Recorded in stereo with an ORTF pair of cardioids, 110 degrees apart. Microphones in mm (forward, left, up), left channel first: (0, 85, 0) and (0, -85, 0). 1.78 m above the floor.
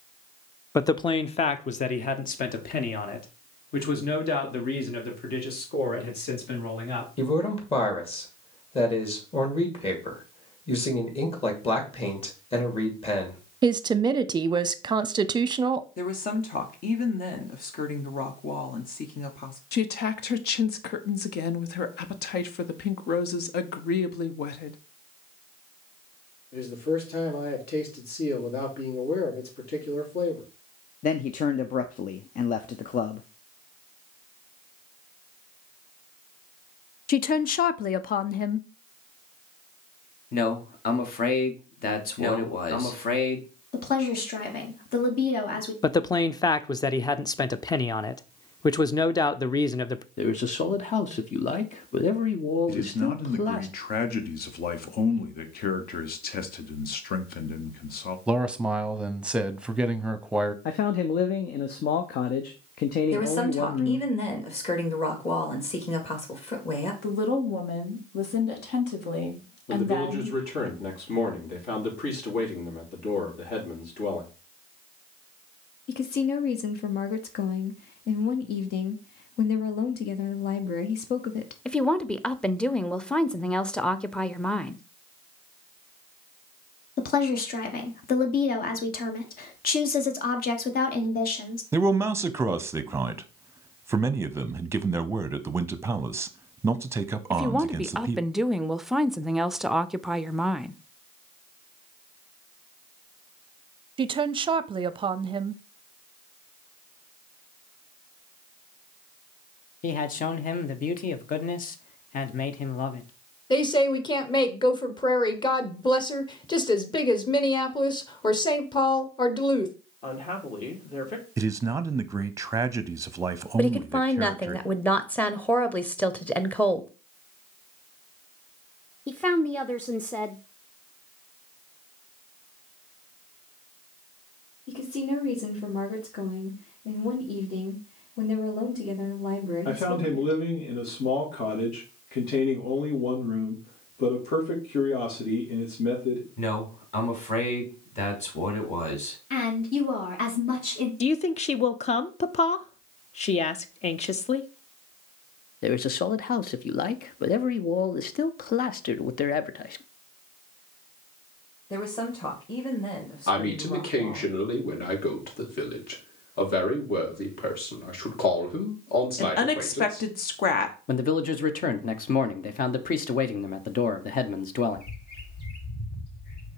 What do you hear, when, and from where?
0.8 s a man speaking: 15° left, 0.5 m; by 7.1 s 65° left, 3.5 m
7.2 s a man speaking: 35° left, 2.5 m
13.6 s a woman speaking: 25° right, 0.7 m
16.0 s a woman speaking: 55° left, 1.2 m
19.7 s a woman speaking: 70° left, 0.9 m
26.5 s a man speaking: 65° left, 3 m
31.0 s a man speaking: 50° left, 0.5 m
37.1 s a woman speaking: 55° left, 0.7 m
40.3 s a man speaking: 55° left, 1.4 m
42.2 s a man speaking: 60° left, 2 m
43.7 s a woman speaking: 60° left, 2 m
45.8 s a man speaking: 20° left, 0.6 m
50.2 s a man speaking: 45° left, 0.8 m
52.7 s a man speaking: 60° left, 1.2 m
58.3 s a man speaking: 5° right, 0.9 m
60.6 s a man speaking: 60° left, 0.7 m
63.1 s a woman speaking: 35° left, 2.5 m
67.0 s a woman speaking: 70° left, 2.5 m
69.7 s a man speaking: 65° left, 3 m
75.9 s a woman speaking: 65° left, 1.0 m
81.7 s a woman speaking: 5° left, 0.7 m
87.0 s a woman speaking: 55° left, 1.5 m
91.7 s a man speaking: 15° right, 0.8 m
97.3 s a woman speaking: straight ahead, 0.5 m
104.0 s a woman speaking: 30° right, 0.6 m
109.8 s a man speaking: 50° left, 1.0 m
113.5 s a woman speaking: 25° left, 1.2 m
120.0 s a woman speaking: 45° left, 2.5 m
121.4 s a man speaking: 15° right, 0.7 m
123.6 s a woman speaking: 10° left, 0.9 m
129.1 s a woman speaking: 10° left, 0.6 m
134.7 s a woman speaking: 50° left, 2.5 m
139.7 s a man speaking: 65° left, 2.5 m
146.4 s a man speaking: 40° left, 3.5 m
149.3 s a woman speaking: 55° left, 2 m
151.0 s a woman speaking: 40° left, 0.7 m
155.6 s a man speaking: 60° left, 0.8 m
161.7 s a woman speaking: 25° left, 1.9 m
163.3 s a man speaking: 60° left, 3 m
169.2 s a woman speaking: 60° left, 1.2 m
170.9 s a man speaking: 50° left, 1.1 m
174.8 s a bird: 65° left, 4 m